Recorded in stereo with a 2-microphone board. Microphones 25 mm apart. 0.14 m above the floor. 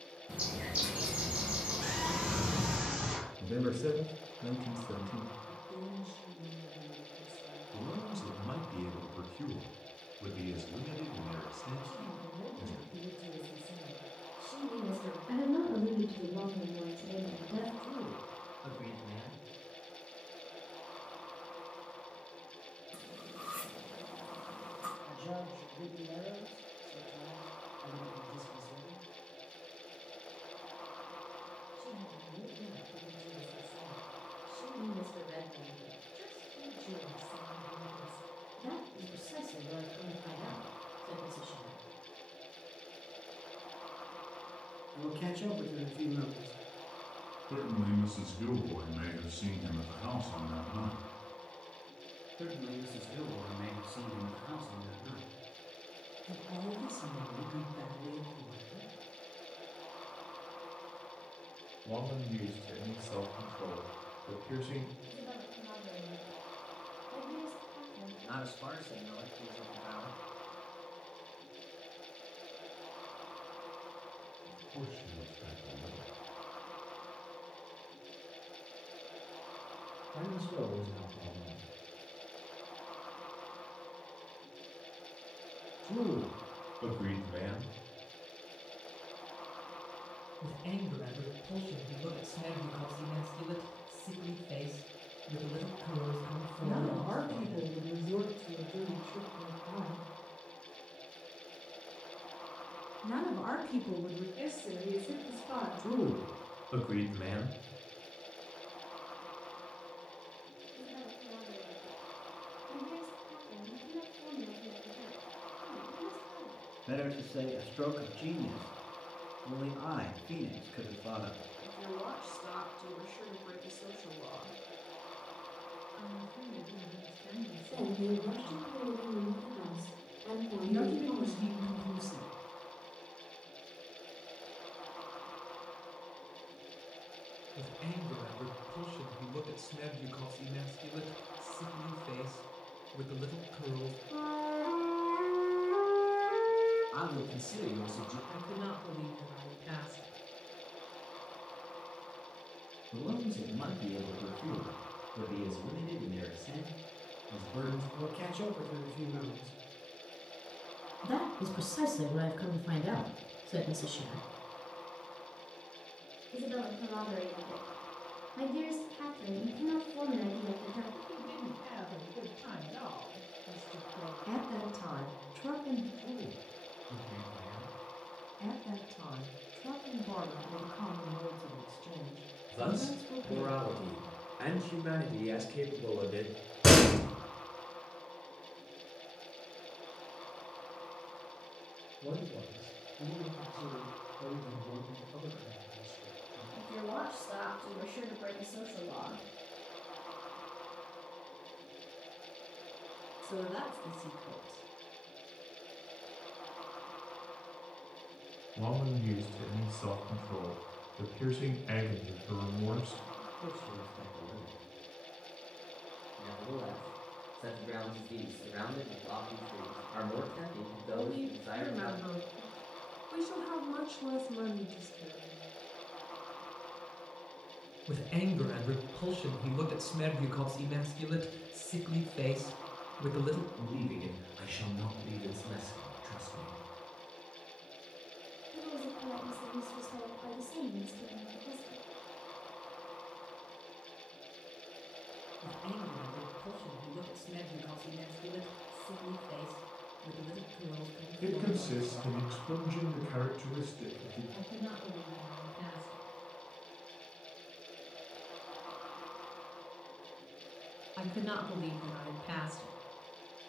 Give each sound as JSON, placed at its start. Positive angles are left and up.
{"t": 0.3, "sound": "a bird", "side_deg": -55, "distance_m": 1.6}
{"t": 1.8, "sound": "a scream", "side_deg": -70, "distance_m": 3.5}
{"t": 3.4, "sound": "a man speaking", "side_deg": -25, "distance_m": 1.1}
{"t": 5.5, "sound": "a woman speaking", "side_deg": -50, "distance_m": 2.5}
{"t": 7.7, "sound": "a man speaking", "side_deg": -5, "distance_m": 1.1}
{"t": 11.8, "sound": "a woman speaking", "side_deg": -55, "distance_m": 3.0}
{"t": 15.3, "sound": "a woman speaking", "side_deg": -35, "distance_m": 2.5}
{"t": 17.8, "sound": "a man speaking", "side_deg": -25, "distance_m": 1.7}
{"t": 22.9, "sound": "cutlery clinking", "side_deg": -70, "distance_m": 3.0}
{"t": 25.0, "sound": "a man speaking", "side_deg": -50, "distance_m": 3.0}
{"t": 31.8, "sound": "a woman speaking", "side_deg": -55, "distance_m": 3.0}
{"t": 38.6, "sound": "a woman speaking", "side_deg": -35, "distance_m": 2.0}
{"t": 45.0, "sound": "a man speaking", "side_deg": 5, "distance_m": 1.4}
{"t": 47.5, "sound": "a man speaking", "side_deg": -30, "distance_m": 1.7}
{"t": 52.4, "sound": "a man speaking", "side_deg": -55, "distance_m": 2.5}
{"t": 56.2, "sound": "a woman speaking", "side_deg": -55, "distance_m": 3.0}
{"t": 61.9, "sound": "a man speaking", "side_deg": -35, "distance_m": 2.0}
{"t": 65.1, "sound": "a woman speaking", "side_deg": -65, "distance_m": 4.0}
{"t": 68.2, "sound": "a man speaking", "side_deg": 15, "distance_m": 1.0}
{"t": 74.5, "sound": "a man speaking", "side_deg": -50, "distance_m": 4.0}
{"t": 80.1, "sound": "a man speaking", "side_deg": -50, "distance_m": 2.5}
{"t": 85.8, "sound": "a man speaking", "side_deg": -30, "distance_m": 3.5}
{"t": 90.4, "sound": "a man speaking", "side_deg": -30, "distance_m": 4.0}
{"t": 96.6, "sound": "a woman speaking", "side_deg": -55, "distance_m": 3.0}
{"t": 103.0, "sound": "a woman speaking", "side_deg": 30, "distance_m": 1.3}
{"t": 104.4, "sound": "a woman speaking", "side_deg": -65, "distance_m": 4.0}
{"t": 105.8, "sound": "a man speaking", "side_deg": 20, "distance_m": 1.0}
{"t": 110.8, "sound": "a woman speaking", "side_deg": -45, "distance_m": 2.5}
{"t": 116.9, "sound": "a man speaking", "side_deg": -20, "distance_m": 1.1}
{"t": 121.6, "sound": "a woman speaking", "side_deg": 20, "distance_m": 1.1}
{"t": 126.0, "sound": "a woman speaking", "side_deg": -10, "distance_m": 1.9}
{"t": 127.7, "sound": "a woman speaking", "side_deg": -65, "distance_m": 4.0}
{"t": 130.7, "sound": "a woman speaking", "side_deg": 15, "distance_m": 1.9}
{"t": 137.6, "sound": "a man speaking", "side_deg": 10, "distance_m": 1.2}
{"t": 144.1, "sound": "a flute", "side_deg": 15, "distance_m": 1.4}
{"t": 146.9, "sound": "a man speaking", "side_deg": 30, "distance_m": 1.7}
{"t": 148.3, "sound": "a woman speaking", "side_deg": -15, "distance_m": 1.8}
{"t": 152.9, "sound": "a man speaking", "side_deg": -60, "distance_m": 3.5}
{"t": 157.9, "sound": "a man speaking", "side_deg": 5, "distance_m": 1.8}
{"t": 161.0, "sound": "a woman speaking", "side_deg": -10, "distance_m": 2.0}
{"t": 166.3, "sound": "a woman speaking", "side_deg": -40, "distance_m": 2.0}
{"t": 170.9, "sound": "a woman speaking", "side_deg": -30, "distance_m": 3.0}
{"t": 174.3, "sound": "a woman speaking", "side_deg": -25, "distance_m": 1.3}
{"t": 176.0, "sound": "a man speaking", "side_deg": -50, "distance_m": 3.5}
{"t": 178.4, "sound": "a woman speaking", "side_deg": 15, "distance_m": 1.3}
{"t": 182.5, "sound": "a man speaking", "side_deg": -25, "distance_m": 2.0}
{"t": 186.6, "sound": "a door slam", "side_deg": 0, "distance_m": 1.0}
{"t": 192.0, "sound": "a man speaking", "side_deg": -65, "distance_m": 3.5}
{"t": 196.5, "sound": "a woman speaking", "side_deg": -50, "distance_m": 3.0}
{"t": 203.2, "sound": "a woman speaking", "side_deg": -10, "distance_m": 2.0}
{"t": 208.6, "sound": "a man speaking", "side_deg": 20, "distance_m": 1.6}
{"t": 213.2, "sound": "a man speaking", "side_deg": -35, "distance_m": 2.0}
{"t": 216.2, "sound": "a man speaking", "side_deg": -40, "distance_m": 2.0}
{"t": 220.9, "sound": "a woman speaking", "side_deg": 0, "distance_m": 1.2}
{"t": 227.9, "sound": "a man speaking", "side_deg": 10, "distance_m": 1.3}
{"t": 233.6, "sound": "a man speaking", "side_deg": -35, "distance_m": 2.5}
{"t": 238.5, "sound": "a woman speaking", "side_deg": 0, "distance_m": 1.5}
{"t": 245.4, "sound": "a man speaking", "side_deg": -20, "distance_m": 2.5}
{"t": 251.2, "sound": "a man speaking", "side_deg": -15, "distance_m": 1.2}
{"t": 254.3, "sound": "a woman speaking", "side_deg": -50, "distance_m": 3.0}
{"t": 261.0, "sound": "a woman speaking", "side_deg": -25, "distance_m": 1.1}